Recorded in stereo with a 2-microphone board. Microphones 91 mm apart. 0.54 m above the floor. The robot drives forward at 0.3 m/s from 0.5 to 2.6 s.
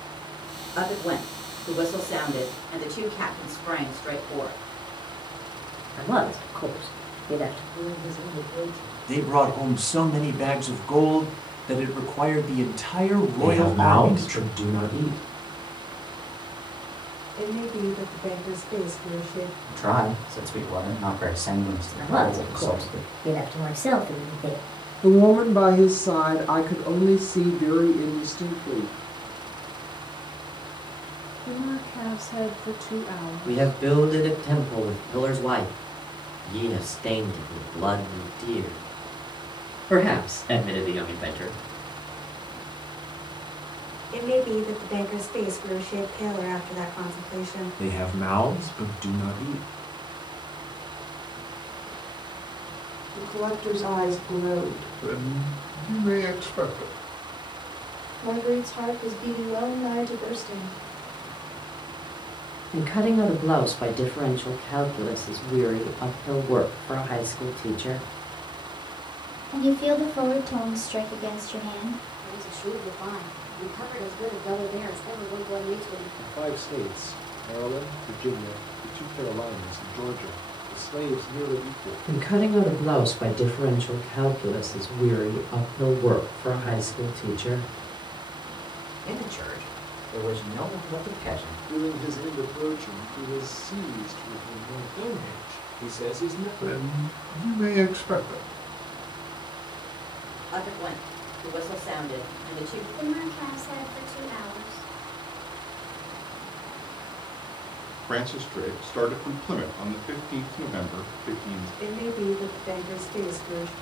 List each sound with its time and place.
0.8 s a woman speaking: 35° left (ahead or behind), 1.6 m
6.0 s a woman speaking: 20° right (ahead or behind), 0.7 m
7.7 s a man speaking: 35° right (ahead or behind), 2.5 m
9.1 s a man speaking: centre (ahead or behind), 0.7 m
13.4 s a man speaking: 40° right (ahead or behind), 1.3 m
17.4 s a woman speaking: 60° right (ahead or behind), 1.7 m
19.7 s a man speaking: 30° right (ahead or behind), 2 m
22.0 s a woman speaking: 20° right (ahead or behind), 1.1 m
25.0 s a woman speaking: 20° left (ahead or behind), 0.6 m
31.5 s a woman speaking: 40° left (ahead or behind), 0.7 m
33.5 s a man speaking: 5° left (ahead or behind), 1.1 m
39.9 s a man speaking: 5° left (ahead or behind), 2 m
44.1 s a woman speaking: 5° right (ahead or behind), 1.9 m
47.8 s a man speaking: 25° left (ahead or behind), 0.8 m
53.1 s a woman speaking: 60° right (ahead or behind), 2 m
55.0 s a man speaking: 10° right (ahead or behind), 1.9 m
58.2 s a woman speaking: 55° right (ahead or behind), 1.4 m
62.7 s a woman speaking: 15° left (ahead or behind), 0.7 m
69.5 s a woman speaking: 40° right (ahead or behind), 1.9 m
72.2 s a woman speaking: 50° right (ahead or behind), 1.9 m
76.2 s a man speaking: 20° left (ahead or behind), 0.8 m
82.1 s a woman speaking: 10° left (ahead or behind), 2.0 m
89.0 s a man speaking: 40° right (ahead or behind), 1.9 m
91.7 s a man speaking: 5° left (ahead or behind), 0.7 m
95.0 s a man speaking: 35° right (ahead or behind), 1.7 m
96.6 s a man speaking: 30° right (ahead or behind), 1.6 m
100.5 s a woman speaking: 55° right (ahead or behind), 1.9 m
103.0 s a woman speaking: 40° right (ahead or behind), 2.5 m
108.1 s a man speaking: 10° left (ahead or behind), 0.7 m
111.8 s a woman speaking: 15° right (ahead or behind), 2.0 m